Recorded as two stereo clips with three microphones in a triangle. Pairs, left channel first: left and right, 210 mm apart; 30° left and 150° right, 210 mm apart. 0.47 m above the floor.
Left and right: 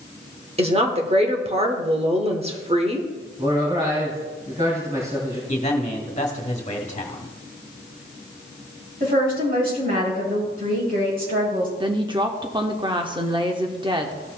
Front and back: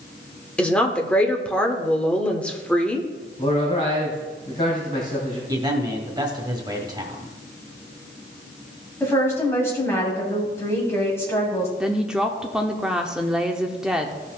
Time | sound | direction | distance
0.6 | a woman speaking | 50° right | 1.2 m
3.4 | a man speaking | 35° right | 3 m
5.5 | a man speaking | 145° left | 2.0 m
9.0 | a woman speaking | 45° right | 3.5 m
11.8 | a woman speaking | 70° right | 0.8 m